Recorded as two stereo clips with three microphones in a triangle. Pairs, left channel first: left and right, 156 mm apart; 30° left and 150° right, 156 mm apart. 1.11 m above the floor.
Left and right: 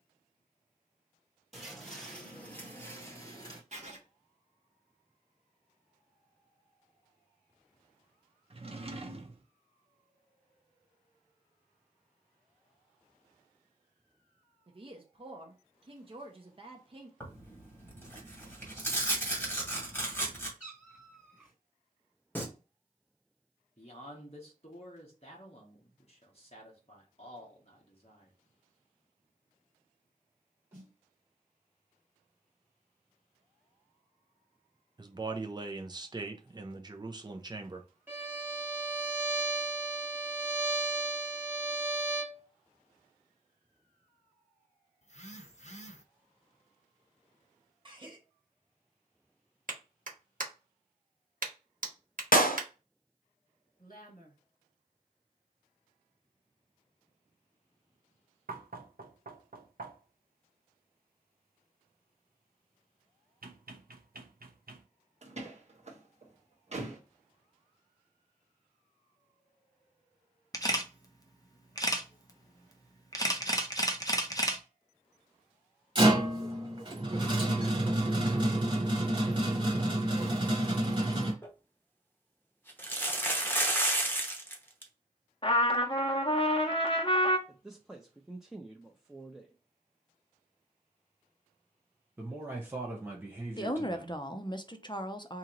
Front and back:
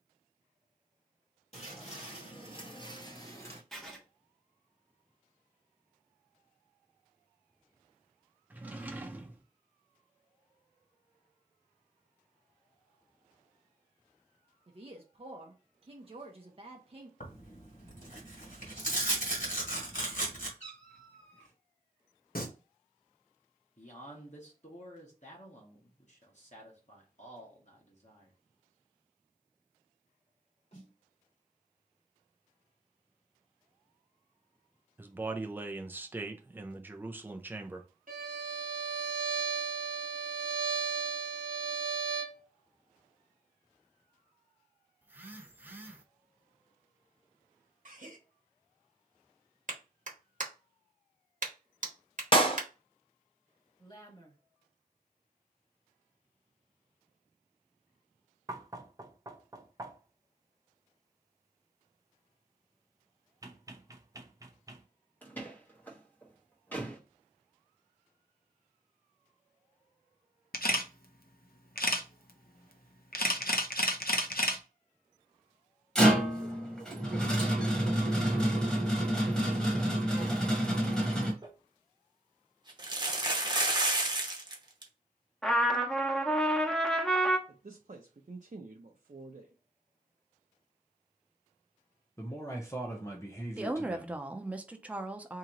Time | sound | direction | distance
1.5 | footsteps | straight ahead | 1.8 m
3.7 | writing | 60° right | 1.1 m
8.5 | a drawer | 75° right | 0.6 m
14.7 | a woman speaking | 125° right | 0.6 m
17.2 | tearing paper | 15° left | 1.6 m
20.6 | a cat meowing | 10° right | 2 m
22.4 | singing | 15° left | 0.9 m
23.8 | a man speaking | 55° left | 1.0 m
30.7 | a snare drum | 15° right | 2.0 m
35.0 | a man speaking | 90° right | 0.5 m
38.1 | a violin | 165° right | 0.8 m
45.0 | a phone buzzing | 135° left | 0.7 m
47.9 | a gasp | 145° right | 1.1 m
49.7 | a clap | 115° right | 1.0 m
52.3 | a clap | 80° left | 0.6 m
53.8 | a woman speaking | 80° left | 1.2 m
58.5 | knocking | 80° right | 0.6 m
65.2 | a door slam | 50° right | 1.2 m
70.5 | a camera shutter | 25° left | 0.6 m
76.0 | a rattle | 55° right | 1.2 m
81.4 | crumpling | 165° left | 0.9 m
85.4 | a trumpet | 110° left | 0.6 m
87.5 | a man speaking | straight behind | 0.5 m
92.2 | a man speaking | 25° right | 0.7 m
93.6 | a woman speaking | 135° left | 0.5 m